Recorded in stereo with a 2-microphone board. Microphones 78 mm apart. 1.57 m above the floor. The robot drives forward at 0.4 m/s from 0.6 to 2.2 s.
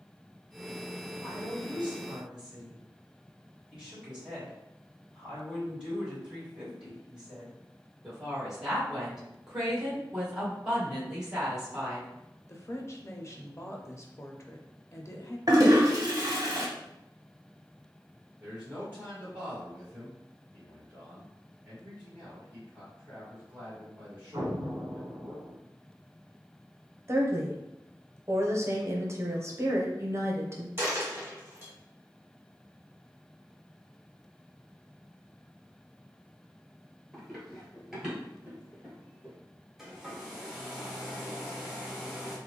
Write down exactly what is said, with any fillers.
I won't use it out of the city. He shook his head. I wouldn't do it at three fifty, he said. So far as that went, Craven was abundantly satisfied. The French nation bought this portrait, and it had... There's no time to bother with him, he went on, and reaching out, he caught Travers Gladwin by the shoulder. Thirdly, or the same immaterial spirit united to...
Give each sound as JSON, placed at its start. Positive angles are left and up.
{"t": 1.2, "sound": "a woman speaking", "side_deg": -10, "distance_m": 2.0}
{"t": 8.0, "sound": "a woman speaking", "side_deg": -5, "distance_m": 1.7}
{"t": 12.5, "sound": "a woman speaking", "side_deg": 35, "distance_m": 0.6}
{"t": 15.5, "sound": "a toilet flushing", "side_deg": -45, "distance_m": 0.9}
{"t": 18.4, "sound": "a man speaking", "side_deg": -5, "distance_m": 1.9}
{"t": 24.3, "sound": "an explosion", "side_deg": -50, "distance_m": 0.9}
{"t": 27.1, "sound": "a woman speaking", "side_deg": -35, "distance_m": 0.7}
{"t": 30.8, "sound": "a dropped coin", "side_deg": -30, "distance_m": 1.2}
{"t": 37.1, "sound": "running footsteps", "side_deg": 5, "distance_m": 1.7}
{"t": 39.8, "sound": "a hair dryer", "side_deg": -5, "distance_m": 0.9}